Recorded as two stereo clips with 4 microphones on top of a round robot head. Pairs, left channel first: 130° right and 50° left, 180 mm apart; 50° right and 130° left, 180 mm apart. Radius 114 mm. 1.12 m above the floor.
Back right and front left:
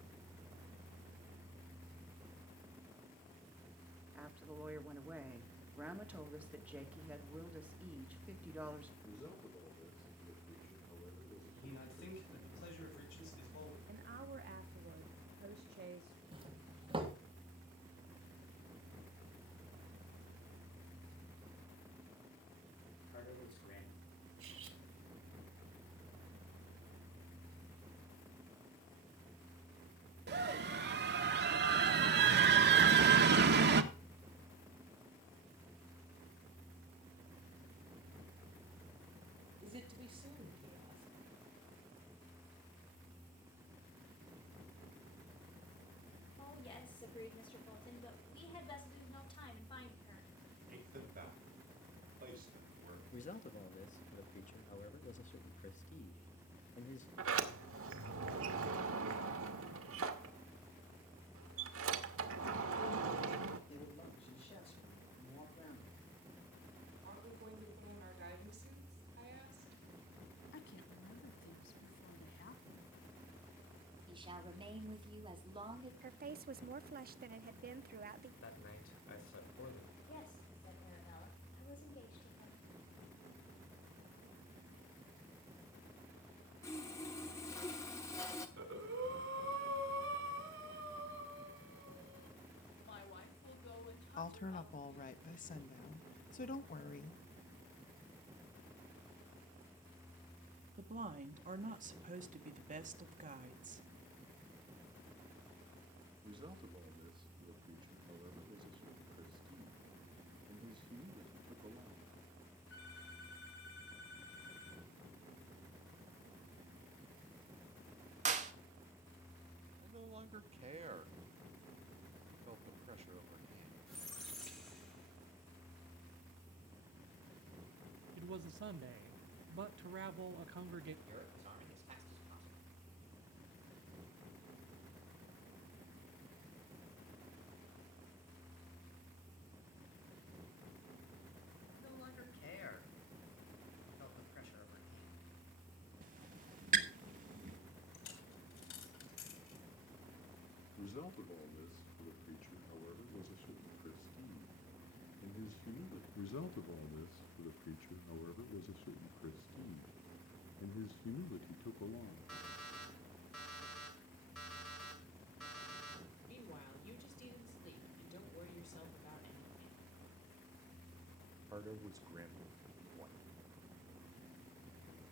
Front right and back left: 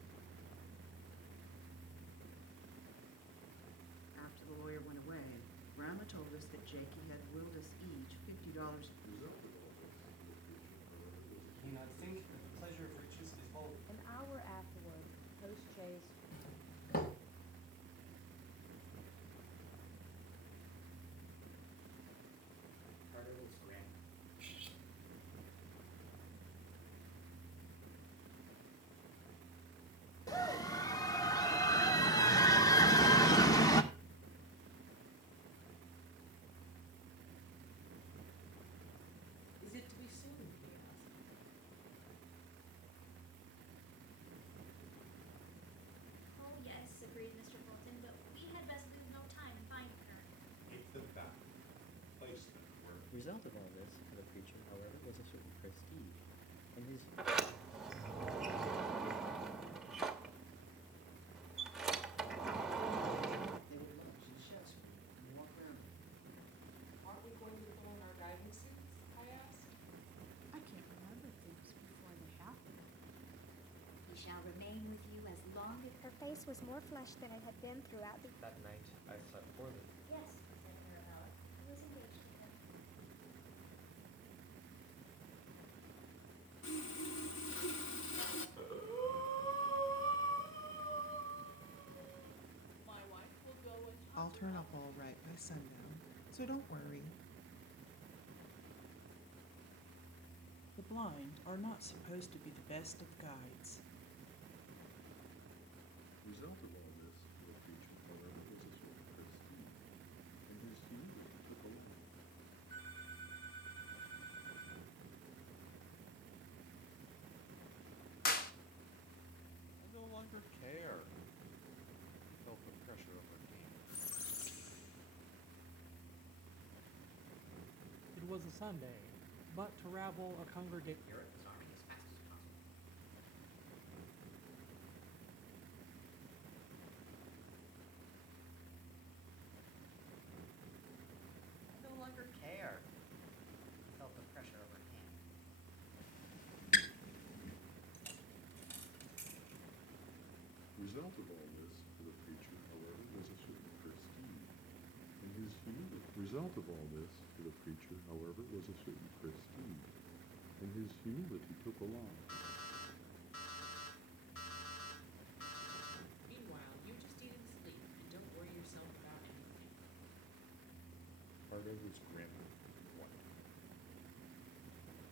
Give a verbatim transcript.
After the lawyer went away, Rama told us that Jakey had willed us each fifty dollars. And I think that the pleasure of riches is bold. An hour afterward, post-chase. Carter was grand. Is it to be soon? He asked. Oh, yes, agreed Mister Fulton, but we had best lose no time in finding her. Take them back. Place them where. The result of all this for the preacher, however, was a certain prestige, and his. They would walk to the chest and walk around. Aren't we going to go in our diving suits? I asked. I can't remember things before they happen. He shall remain with you as long as... Her face was more flushed than it had been throughout the... That night, I slept poorly. Yes, said Arabella. I was engaged to him. My wife will go and... I'll turn up all right by sundown, so don't worry. The blind are not supposed to be the best of guides. The result of all this for the preacher, however, was a sort of prestige, and his humility took a lot. I no longer care. He felt the pressure of her hand. It was a Sunday, but to ravel a congregation. Europe was arming as fast as possible. I no longer care. I felt the pressure of her hand. The result of all this for the preacher, however, was a certain prestige. And his humility. The result of all this for the preacher, however, was a certain prestige, and his humility took a lot. Meanwhile, you just eat and sleep, and don't worry yourself about anything. Carter was grim. What?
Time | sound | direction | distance
4.2 | a woman speaking | 35° right | 2.0 m
9.0 | a man speaking | 60° right | 3.5 m
11.6 | a man speaking | 125° right | 9 m
13.9 | a woman speaking | 20° left | 1.0 m
16.3 | a doorbell | 10° right | 2.5 m
23.1 | a man speaking | 95° right | 4.5 m
24.4 | cutlery clinking | 50° left | 2.5 m
30.3 | a scream | 25° left | 1.5 m
39.6 | a woman speaking | 15° right | 5 m
46.4 | a woman speaking | 70° right | 4.5 m
50.7 | a man speaking | 5° left | 5.5 m
53.1 | a man speaking | 90° right | 1.4 m
57.2 | a sliding door | 45° left | 1.1 m
63.7 | a man speaking | 75° right | 6.5 m
67.0 | a woman speaking | 15° left | 7 m
70.5 | a woman speaking | 145° right | 2.5 m
74.1 | a woman speaking | 15° right | 3 m
76.0 | a woman speaking | 20° left | 0.8 m
78.4 | a man speaking | 130° right | 3 m
80.0 | a woman speaking | 85° right | 6.5 m
86.6 | sawing | 60° right | 1.0 m
88.6 | breathing | 25° left | 3.5 m
92.8 | a woman speaking | 105° right | 4 m
94.2 | a woman speaking | 85° right | 1.0 m
100.8 | a woman speaking | 5° left | 1.4 m
106.2 | a man speaking | 15° right | 1.7 m
112.7 | a phone ringing | 125° right | 7 m
118.2 | a clap | 5° right | 1.3 m
119.8 | a man speaking | straight ahead | 1.0 m
123.9 | a squeak | 45° right | 1.2 m
128.2 | a man speaking | 60° left | 0.6 m
131.1 | a man speaking | 10° right | 4 m
141.7 | a man speaking | 135° right | 3 m
146.0 | a squeak | straight ahead | 1.1 m
147.9 | a dropped coin | 130° right | 3 m
150.8 | a man speaking | 85° right | 2.5 m
156.2 | a man speaking | 135° right | 0.7 m
162.3 | an alarm clock | 45° right | 6 m
166.3 | a woman speaking | 80° right | 4 m
171.5 | a man speaking | 20° right | 1.0 m